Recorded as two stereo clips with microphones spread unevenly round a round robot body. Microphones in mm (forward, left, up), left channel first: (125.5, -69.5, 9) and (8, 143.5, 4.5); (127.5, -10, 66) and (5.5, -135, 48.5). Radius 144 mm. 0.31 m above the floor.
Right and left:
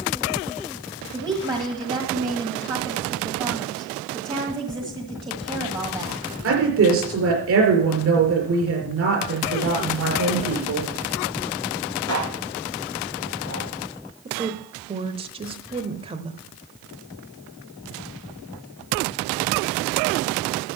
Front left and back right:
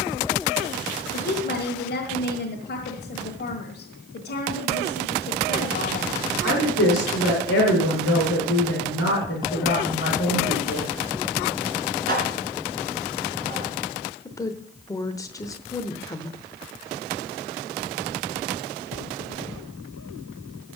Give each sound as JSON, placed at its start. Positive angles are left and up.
{"t": 1.1, "sound": "a woman speaking", "azimuth_deg": 50, "distance_m": 1.6}
{"t": 6.4, "sound": "a woman speaking", "azimuth_deg": 90, "distance_m": 5.0}
{"t": 12.1, "sound": "dishes clattering", "azimuth_deg": -100, "distance_m": 3.0}
{"t": 14.2, "sound": "a woman speaking", "azimuth_deg": 100, "distance_m": 1.0}